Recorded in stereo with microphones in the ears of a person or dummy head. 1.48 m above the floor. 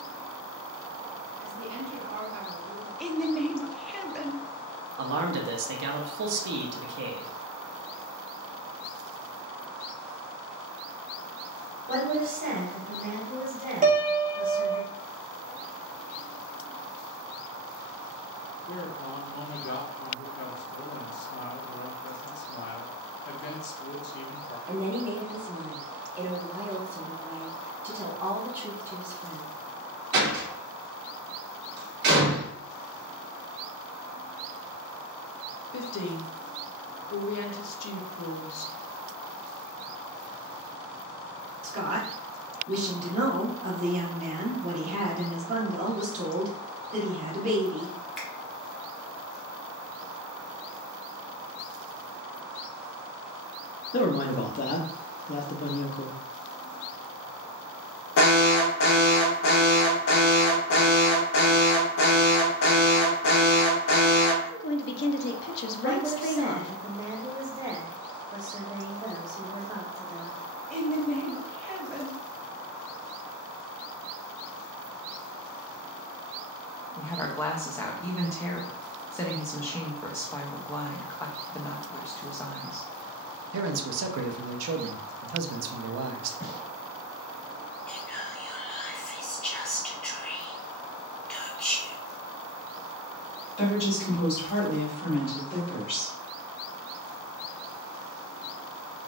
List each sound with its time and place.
1.4 s a woman speaking: 75° right (ahead or behind), 1.3 m
3.0 s a woman speaking: centre (ahead or behind), 0.5 m
5.0 s a man speaking: 60° right (ahead or behind), 0.7 m
11.9 s a woman speaking: 45° right (ahead or behind), 1.6 m
13.8 s a piano: 40° right (ahead or behind), 0.6 m
18.7 s a man speaking: 50° left (ahead or behind), 0.6 m
24.7 s a woman speaking: 10° right (ahead or behind), 1.1 m
30.1 s a door slam: 55° right (ahead or behind), 1.2 m
35.7 s a woman speaking: 70° left (ahead or behind), 0.6 m
41.6 s a woman speaking: 40° right (ahead or behind), 1.2 m
48.2 s a finger snap: 5° left (ahead or behind), 0.7 m
53.9 s a man speaking: 50° left (ahead or behind), 0.6 m
58.2 s an alarm: 55° left (ahead or behind), 0.5 m
64.5 s a woman speaking: 60° left (ahead or behind), 0.6 m
65.8 s a woman speaking: 25° right (ahead or behind), 0.7 m
70.7 s a woman speaking: centre (ahead or behind), 1.0 m
77.0 s a woman speaking: 10° left (ahead or behind), 0.5 m
83.5 s a man speaking: 80° right, 0.6 m
86.4 s a gunshot: 55° left (ahead or behind), 1.5 m
87.9 s whispering: 10° left (ahead or behind), 0.7 m
93.6 s a woman speaking: 25° left (ahead or behind), 1.5 m